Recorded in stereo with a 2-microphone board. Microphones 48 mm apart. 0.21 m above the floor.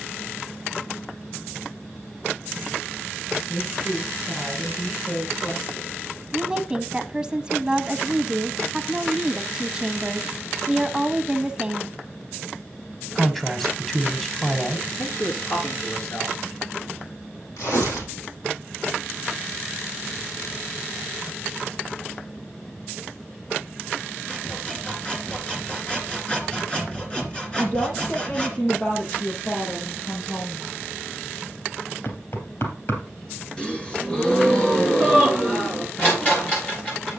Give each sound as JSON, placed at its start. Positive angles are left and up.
{"t": 3.5, "sound": "a woman speaking", "side_deg": 55, "distance_m": 4.5}
{"t": 6.3, "sound": "a woman speaking", "side_deg": -15, "distance_m": 1.1}
{"t": 13.2, "sound": "a man speaking", "side_deg": 5, "distance_m": 1.2}
{"t": 15.0, "sound": "a man speaking", "side_deg": 60, "distance_m": 3.0}
{"t": 17.6, "sound": "tearing paper", "side_deg": 80, "distance_m": 4.0}
{"t": 24.3, "sound": "sawing", "side_deg": 20, "distance_m": 2.5}
{"t": 27.6, "sound": "a woman speaking", "side_deg": 45, "distance_m": 6.0}
{"t": 32.0, "sound": "knocking", "side_deg": 60, "distance_m": 3.5}
{"t": 33.6, "sound": "a gasp", "side_deg": 20, "distance_m": 2.5}
{"t": 36.0, "sound": "a rattle", "side_deg": 30, "distance_m": 4.0}